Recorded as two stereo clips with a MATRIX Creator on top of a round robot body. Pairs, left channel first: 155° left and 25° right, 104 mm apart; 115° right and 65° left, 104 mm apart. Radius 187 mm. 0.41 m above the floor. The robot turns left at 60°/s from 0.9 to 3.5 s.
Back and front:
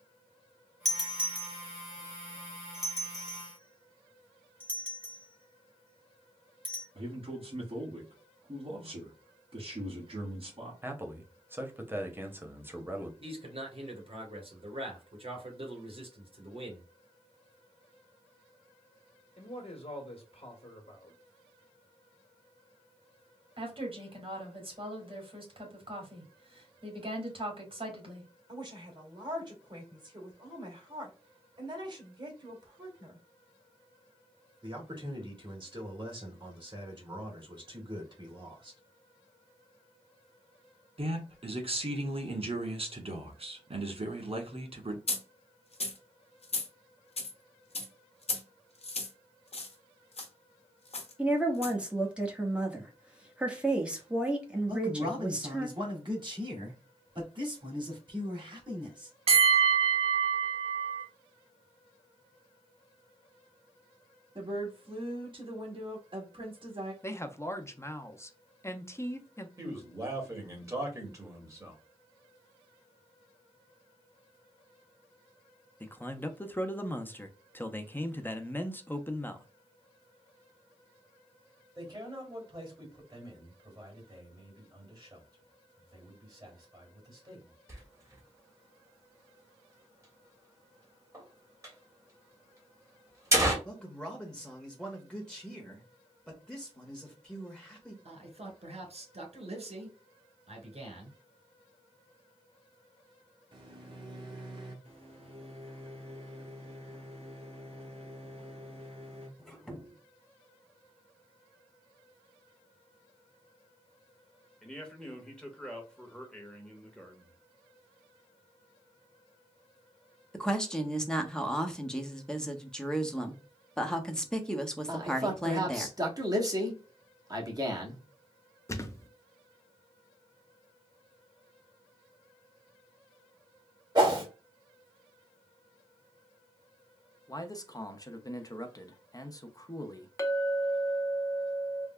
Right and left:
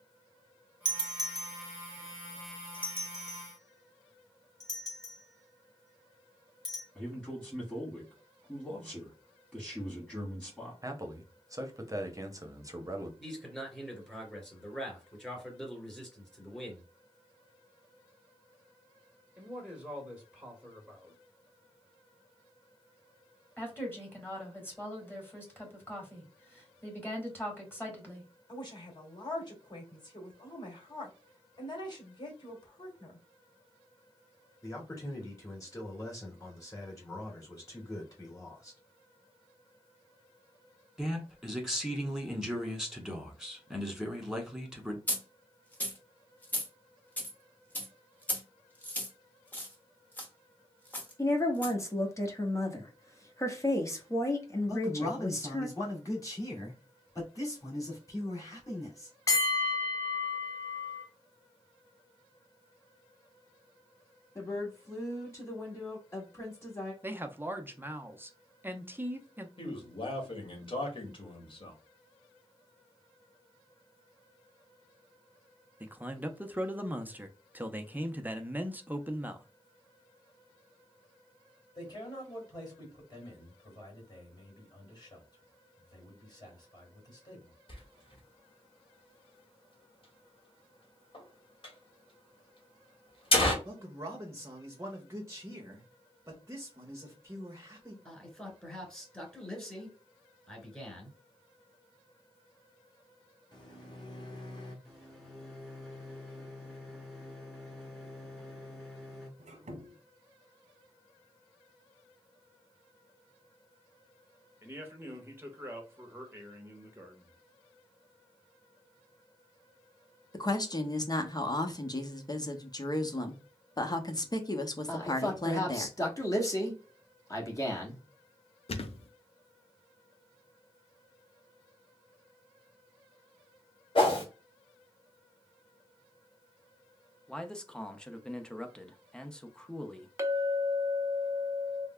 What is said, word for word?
I even told Smith Oldwick, who loves her, that she was a German spy. Happily, such pathetic incidents are readily. These could not hinder the progress of the raft, which offered little resistance to the wind. And what is all this pother about? After Jake and Otto had swallowed their first cup of coffee, they began to talk excitedly. I wish I had a large acquaintance here with all my heart, and then I should get you a partner. The opportunity to instill a lesson on the savage marauders was too good to be lost. Damp is exceedingly injurious to dogs, and is very likely to pro- He never once looked at her mother. Her face, white and rigid, was turned. Is one of good cheer, but this one is of pure happiness. The bird flew to the window of Prince Desire. They have large mouths and teeth and... He was laughing and talking to himself. They climbed up the throat of the monster till they came to that immense open mouth. They care not what place we put them in, provided they may be under shelter. They would be satisfied with the stable. Welcome Robin's song is one of good cheer, but this one is of pure happy. I thought perhaps Doctor Livesey. I began. In the afternoon, he took her out for her airing in the garden. The question is not how often Jesus visited Jerusalem, but how conspicuous was the uh, party planned there. I thought perhaps Doctor Livesey. I began. Why this calm should have been interrupted, and so cruelly.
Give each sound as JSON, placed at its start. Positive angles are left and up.
{"t": 0.8, "sound": "a doorbell", "azimuth_deg": 70, "distance_m": 1.9}
{"t": 7.0, "sound": "a man speaking", "azimuth_deg": -30, "distance_m": 1.9}
{"t": 10.8, "sound": "a man speaking", "azimuth_deg": 35, "distance_m": 1.1}
{"t": 13.2, "sound": "a man speaking", "azimuth_deg": -30, "distance_m": 2.0}
{"t": 19.4, "sound": "a man speaking", "azimuth_deg": 155, "distance_m": 1.5}
{"t": 23.6, "sound": "a woman speaking", "azimuth_deg": -45, "distance_m": 2.0}
{"t": 28.5, "sound": "a woman speaking", "azimuth_deg": -70, "distance_m": 2.0}
{"t": 34.6, "sound": "a man speaking", "azimuth_deg": -60, "distance_m": 2.0}
{"t": 41.0, "sound": "a man speaking", "azimuth_deg": -20, "distance_m": 1.6}
{"t": 45.1, "sound": "a dropped coin", "azimuth_deg": 175, "distance_m": 1.1}
{"t": 51.2, "sound": "a woman speaking", "azimuth_deg": -90, "distance_m": 1.4}
{"t": 54.7, "sound": "a man speaking", "azimuth_deg": -60, "distance_m": 2.0}
{"t": 59.3, "sound": "a bell", "azimuth_deg": -50, "distance_m": 0.6}
{"t": 64.3, "sound": "a woman speaking", "azimuth_deg": -50, "distance_m": 1.7}
{"t": 67.0, "sound": "a woman speaking", "azimuth_deg": 120, "distance_m": 0.8}
{"t": 69.6, "sound": "a man speaking", "azimuth_deg": -80, "distance_m": 1.7}
{"t": 75.8, "sound": "a man speaking", "azimuth_deg": 115, "distance_m": 0.8}
{"t": 81.8, "sound": "a man speaking", "azimuth_deg": -70, "distance_m": 2.5}
{"t": 87.7, "sound": "a door slam", "azimuth_deg": -80, "distance_m": 1.7}
{"t": 93.7, "sound": "a man speaking", "azimuth_deg": 85, "distance_m": 1.4}
{"t": 98.0, "sound": "a man speaking", "azimuth_deg": -30, "distance_m": 2.0}
{"t": 103.5, "sound": "a microwave", "azimuth_deg": -65, "distance_m": 1.6}
{"t": 104.8, "sound": "a microwave", "azimuth_deg": -25, "distance_m": 1.9}
{"t": 109.4, "sound": "a squeak", "azimuth_deg": 75, "distance_m": 0.9}
{"t": 114.6, "sound": "a man speaking", "azimuth_deg": 85, "distance_m": 1.4}
{"t": 120.3, "sound": "a woman speaking", "azimuth_deg": -120, "distance_m": 1.0}
{"t": 124.9, "sound": "a man speaking", "azimuth_deg": -65, "distance_m": 1.7}
{"t": 128.7, "sound": "a thud", "azimuth_deg": -140, "distance_m": 0.5}
{"t": 133.9, "sound": "a whoosh", "azimuth_deg": -70, "distance_m": 1.8}
{"t": 137.3, "sound": "a man speaking", "azimuth_deg": 170, "distance_m": 0.9}
{"t": 140.2, "sound": "a clink", "azimuth_deg": 115, "distance_m": 0.9}